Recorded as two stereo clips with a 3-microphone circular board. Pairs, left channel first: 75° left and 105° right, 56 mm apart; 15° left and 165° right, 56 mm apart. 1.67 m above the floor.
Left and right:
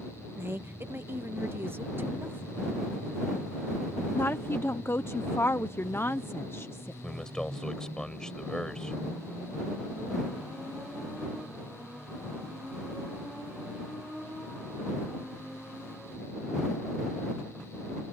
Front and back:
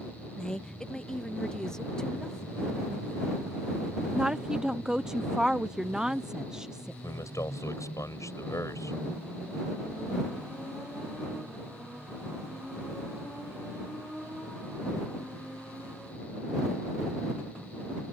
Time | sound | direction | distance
0.4 | a woman speaking | 60° right | ?
4.2 | a woman speaking | 120° left | ?
7.0 | a man speaking | 5° right | ?